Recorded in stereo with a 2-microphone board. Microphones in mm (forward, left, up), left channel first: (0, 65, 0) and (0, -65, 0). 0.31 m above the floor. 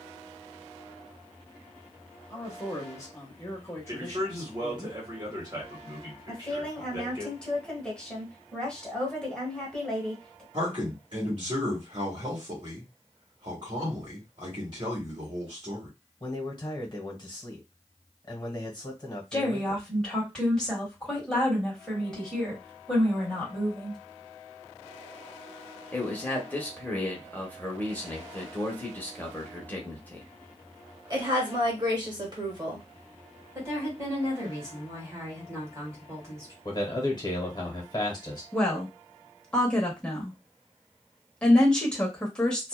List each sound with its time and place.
2.3 s a man speaking: 25° left (ahead or behind), 0.9 m
3.9 s a man speaking: 30° right (ahead or behind), 1.3 m
6.3 s a woman speaking: 5° left (ahead or behind), 1.0 m
10.5 s a man speaking: 40° right (ahead or behind), 1.1 m
16.2 s a man speaking: 35° left (ahead or behind), 1.2 m
19.3 s a woman speaking: 5° left (ahead or behind), 1.8 m
25.9 s a man speaking: 15° left (ahead or behind), 0.9 m
31.1 s a woman speaking: 35° right (ahead or behind), 1.2 m
33.5 s a woman speaking: 25° right (ahead or behind), 1.6 m
36.6 s a man speaking: 35° left (ahead or behind), 1.1 m
38.5 s a woman speaking: 10° left (ahead or behind), 0.9 m